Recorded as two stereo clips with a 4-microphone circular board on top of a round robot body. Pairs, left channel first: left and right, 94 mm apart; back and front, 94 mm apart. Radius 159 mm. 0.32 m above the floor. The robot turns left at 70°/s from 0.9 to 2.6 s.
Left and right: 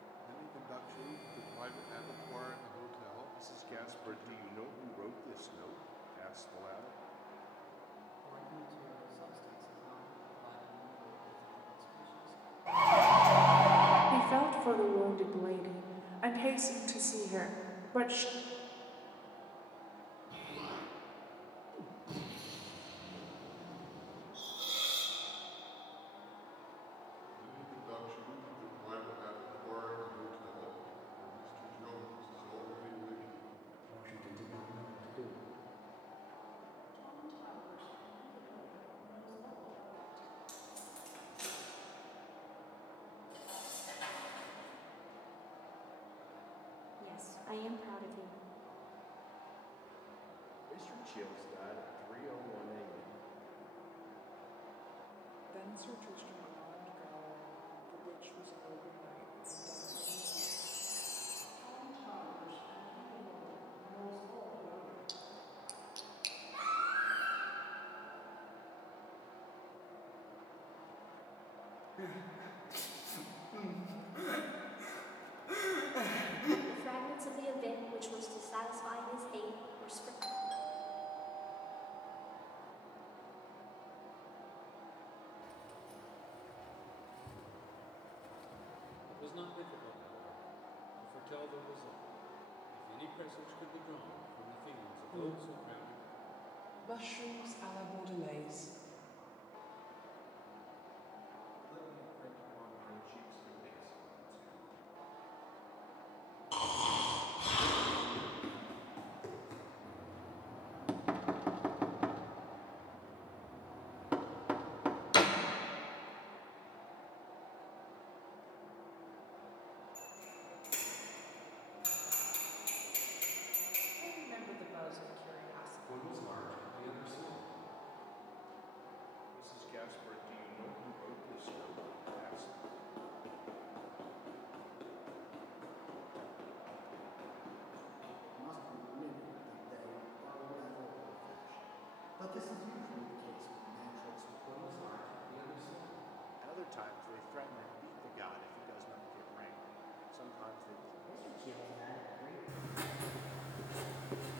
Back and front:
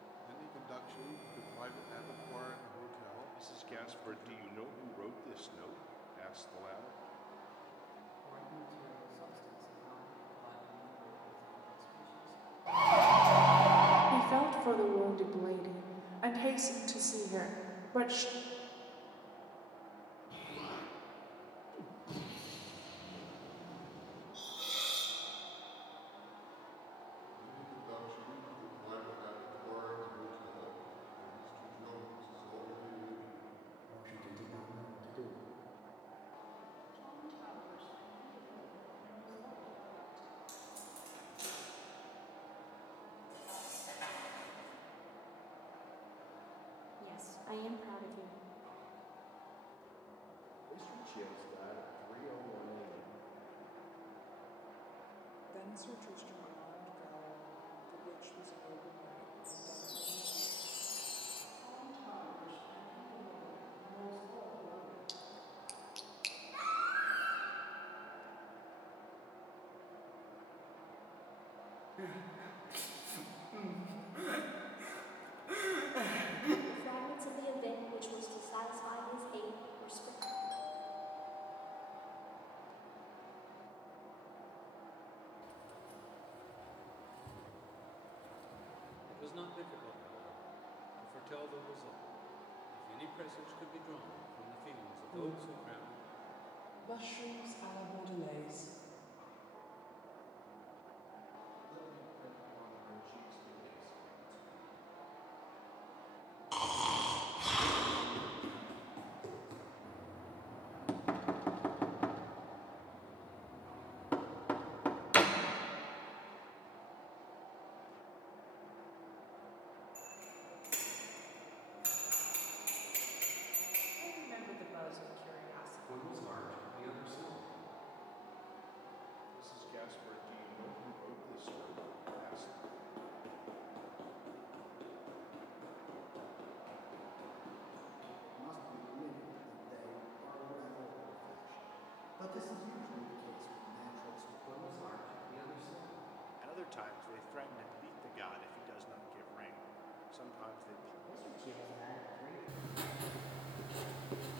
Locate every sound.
0.2 s a man speaking: 90° right, 1.0 m; by 4.3 s 155° left, 1.0 m
3.3 s a man speaking: 75° right, 1.0 m
8.2 s a man speaking: 55° right, 3 m
12.7 s a siren: 35° right, 2.5 m; by 14.0 s 30° right, 3 m
14.1 s a woman speaking: 35° right, 1.7 m
20.3 s an explosion: 135° right, 1.4 m
24.3 s a hiss: 95° right, 3.5 m
27.4 s a man speaking: 10° right, 5.5 m
33.9 s a man speaking: 35° right, 1.8 m
36.9 s a woman speaking: 80° left, 4 m
40.5 s tape being pulled: 5° left, 6.5 m
43.3 s dishes clattering: 120° left, 2.5 m
47.0 s a woman speaking: 40° right, 1.3 m
50.7 s a man speaking: 165° left, 2 m
55.5 s a woman speaking: 145° right, 1.3 m
59.4 s a chime: 150° left, 0.6 m
61.5 s a woman speaking: 40° left, 5 m
65.1 s a splash: 85° right, 1.2 m
66.5 s a baby crying: 55° right, 4 m
72.0 s crying: 55° left, 1.9 m
76.7 s a woman speaking: straight behind, 2.5 m
80.2 s a doorbell: 10° right, 1.9 m
85.4 s keys jangling: 170° left, 2 m
89.1 s a man speaking: 90° left, 1.4 m
95.1 s a woman speaking: 170° left, 1.5 m
101.7 s a man speaking: 25° left, 5 m
106.5 s snoring: 90° left, 2 m
108.2 s running footsteps: 15° left, 3.5 m; by 109.7 s 35° left, 4.5 m
109.8 s knocking: 140° right, 1.2 m
115.1 s a door slam: 110° left, 1.3 m
120.0 s a bicycle bell: 65° left, 5 m
124.0 s a woman speaking: 50° right, 3 m
125.9 s a man speaking: 75° left, 6 m
129.3 s a man speaking: 30° left, 2.5 m
131.5 s footsteps: 90° left, 3.5 m; by 138.1 s 20° right, 8.5 m
138.2 s a man speaking: 40° right, 5 m
144.4 s a man speaking: 75° right, 5 m
146.4 s a man speaking: 95° right, 1.3 m
151.1 s a man speaking: 105° left, 3 m
152.5 s writing: 25° right, 1.5 m